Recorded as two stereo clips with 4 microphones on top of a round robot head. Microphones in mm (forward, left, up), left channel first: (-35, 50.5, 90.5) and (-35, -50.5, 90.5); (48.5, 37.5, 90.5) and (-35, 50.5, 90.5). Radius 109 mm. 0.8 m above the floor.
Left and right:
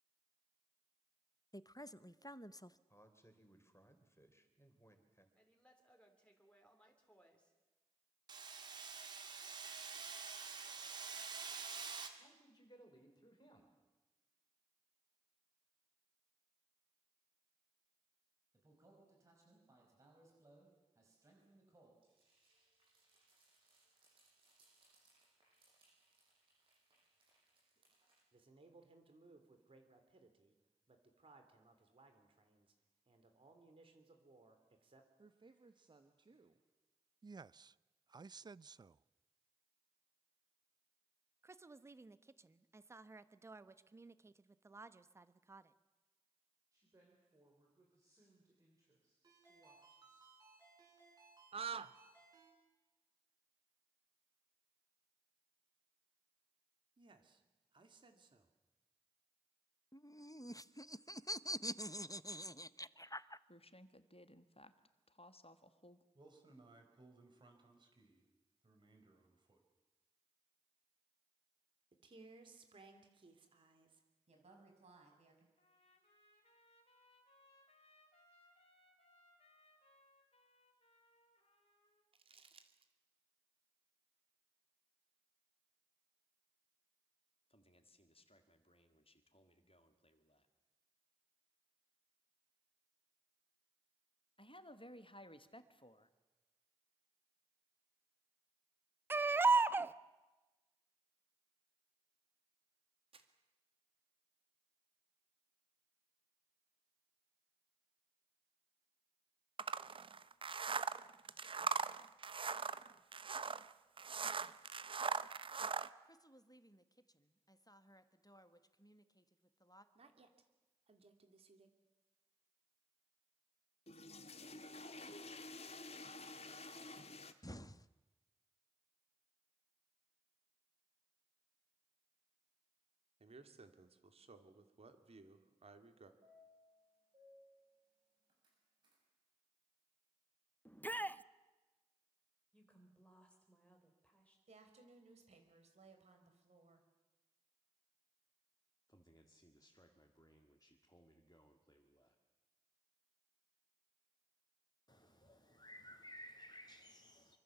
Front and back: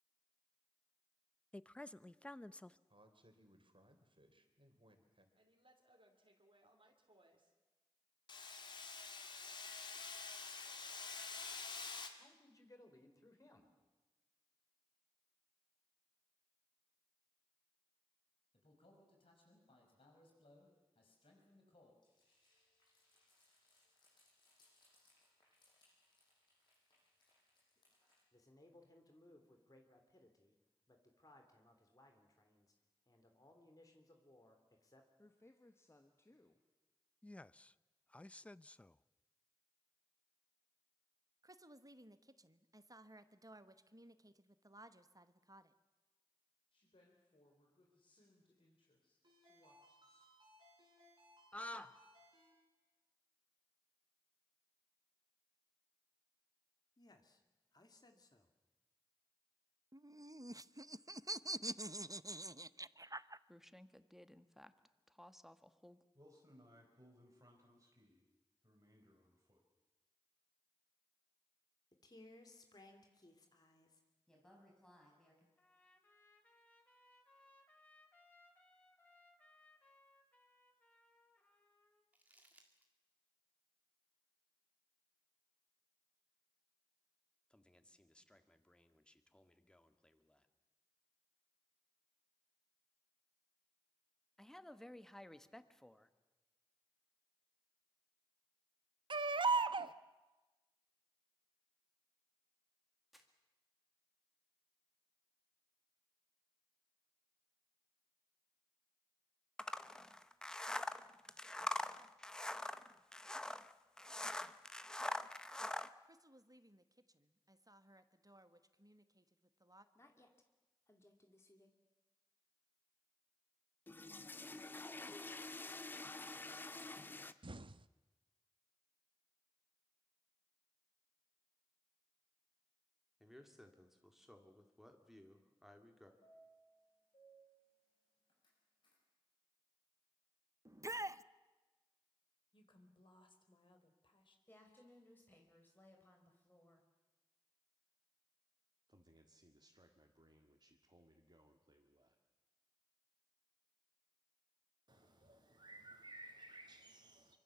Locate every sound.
1.5 s a woman speaking: 65° left, 0.9 m
2.9 s a man speaking: 155° left, 3.5 m
5.3 s a man speaking: 170° left, 3 m
8.3 s hammering: 45° right, 2 m
12.2 s a man speaking: 40° left, 4.5 m
18.5 s a man speaking: 25° right, 5.5 m
22.0 s frying: 50° right, 10 m
28.3 s a man speaking: 60° right, 3.5 m
35.2 s a woman speaking: 65° right, 1.4 m
37.2 s a man speaking: 75° right, 0.6 m
41.4 s a woman speaking: 150° right, 1.2 m
46.7 s a woman speaking: 30° right, 4 m
49.2 s a ringtone: 140° right, 8 m
51.5 s a scream: 85° right, 1.0 m
57.0 s a man speaking: 50° right, 2.5 m
59.9 s laughter: 135° left, 0.9 m
63.5 s a woman speaking: 85° left, 1.5 m
66.2 s a man speaking: 130° right, 5 m
71.9 s a woman speaking: 55° right, 3 m
74.3 s a woman speaking: 95° right, 5 m
75.6 s a trumpet: 60° left, 4 m
82.1 s crumpling: 115° right, 1.9 m
87.5 s a man speaking: 70° left, 2 m
94.4 s a man speaking: 75° left, 1.5 m
99.1 s a baby crying: 160° right, 0.6 m
103.1 s crumpling: 100° right, 2 m
109.6 s a zipper: 90° right, 0.8 m
116.0 s a woman speaking: 135° left, 1.6 m
120.0 s a woman speaking: 70° right, 2.5 m
123.9 s a toilet flushing: 60° left, 0.7 m
127.4 s an explosion: 145° left, 0.6 m
133.2 s a man speaking: 100° right, 2 m
136.2 s a chime: 45° right, 7 m
140.7 s a shout: 150° left, 0.9 m
142.5 s a woman speaking: 10° left, 4 m
144.5 s a woman speaking: 80° right, 4 m
148.9 s a man speaking: 145° left, 2.0 m
154.9 s a bird: 140° left, 2.5 m